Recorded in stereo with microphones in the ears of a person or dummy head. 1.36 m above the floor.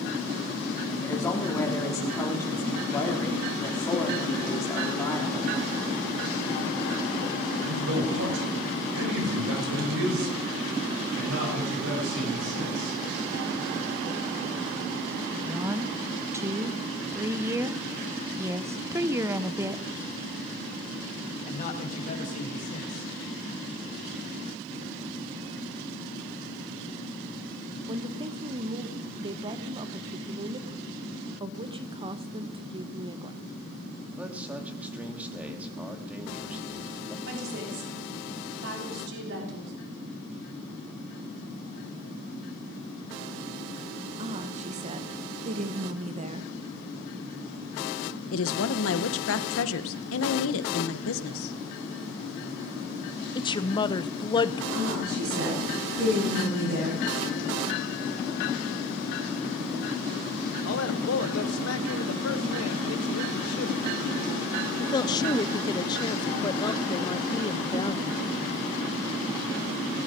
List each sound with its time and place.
1.0 s a woman speaking: 15° left (ahead or behind), 3 m
7.6 s a man speaking: 85° right, 5 m
11.2 s a man speaking: 85° right, 7 m
15.4 s a woman speaking: 15° right (ahead or behind), 0.6 m
21.5 s a man speaking: 40° left (ahead or behind), 1.9 m
27.9 s a woman speaking: 35° right (ahead or behind), 1.1 m
34.2 s a man speaking: 10° right (ahead or behind), 2 m
37.2 s a woman speaking: 65° right (ahead or behind), 4 m
44.2 s a woman speaking: 40° right (ahead or behind), 1.1 m
48.3 s a woman speaking: 80° left, 1.2 m
53.4 s a woman speaking: 20° left (ahead or behind), 0.7 m
54.7 s a woman speaking: 90° right, 9.5 m
60.6 s a man speaking: 70° left (ahead or behind), 0.9 m
64.8 s a woman speaking: 20° left (ahead or behind), 0.5 m